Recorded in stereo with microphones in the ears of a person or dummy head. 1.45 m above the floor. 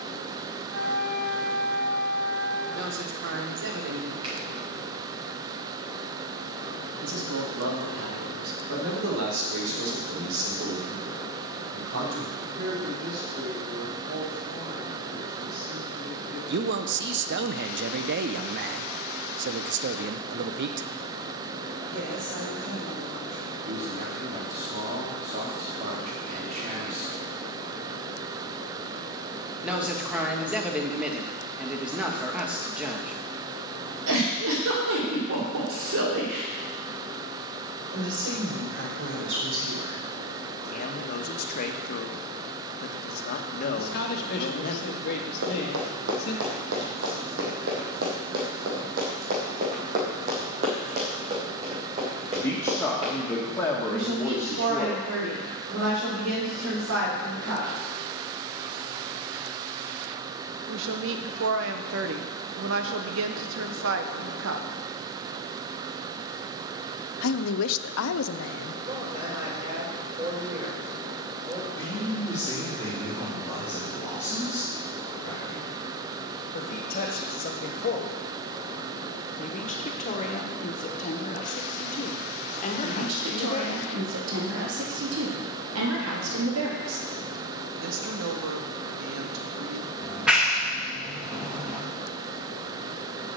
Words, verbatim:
No such crime as imitating. This is called love happens. But nevertheless, Grace was a pretty simple looking girl. In contrast, you won't see Stonehenge every day, young man, said the custodian, a little piqued. Yes, I know. It was nothing but a small, soft sponge and shabby stone. No such crime has ever been committed, and it is not for us to judge. Oh, silly. The singing apparatus was here. And knows its trade through, but does not know. The Scottish bishop was the great mistake. Simply. Each time the clamoring voices were. We shall meet four and thirty, when I shall begin to turn aside from the cup. We shall meet before I am thirty, when I shall begin to turn aside from the cup. I only wish that I was a man. Well, then I've had forty years. Do you mean to say that they live on buds and blossoms? Her feet touched something cold. They reached Victoria in September of sixty-two, and her house Victoria in September of sixty-two, and her house in the barracks. Mister Milburn began to breathe.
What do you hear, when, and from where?
0.7 s a flute: 65° right (ahead or behind), 3 m
2.7 s a man speaking: 60° right (ahead or behind), 1.6 m
4.2 s a finger snap: 30° right (ahead or behind), 4 m
7.0 s a man speaking: 85° right, 2.5 m
8.7 s a man speaking: 75° right (ahead or behind), 3.5 m
12.4 s a man speaking: 55° right (ahead or behind), 3.5 m
16.5 s a man speaking: 55° right (ahead or behind), 0.7 m
21.8 s a woman speaking: 85° right, 5 m
23.6 s a man speaking: 40° right (ahead or behind), 3 m
29.6 s a man speaking: 5° right (ahead or behind), 1.7 m
34.1 s a giggle: 75° right (ahead or behind), 3.5 m
37.9 s a woman speaking: 70° right (ahead or behind), 4 m
40.6 s a man speaking: 50° left (ahead or behind), 1.3 m
43.7 s a man speaking: 60° left (ahead or behind), 2 m
45.4 s running footsteps: 65° right (ahead or behind), 3 m; by 53.1 s 30° right (ahead or behind), 5 m
52.3 s a man speaking: 10° left (ahead or behind), 1.6 m
53.9 s a woman speaking: 80° right, 4 m
60.7 s a woman speaking: 70° right (ahead or behind), 1.1 m
67.2 s a woman speaking: 70° left (ahead or behind), 0.7 m
68.9 s a man speaking: 15° right (ahead or behind), 5.5 m
71.8 s a man speaking: 15° left (ahead or behind), 3.5 m
76.5 s a man speaking: 45° left (ahead or behind), 1.6 m
79.4 s a woman speaking: 35° left (ahead or behind), 1.5 m
82.8 s a woman speaking: 85° right, 3 m
87.8 s a woman speaking: 75° right (ahead or behind), 1.4 m
90.0 s a clap: 5° right (ahead or behind), 1.5 m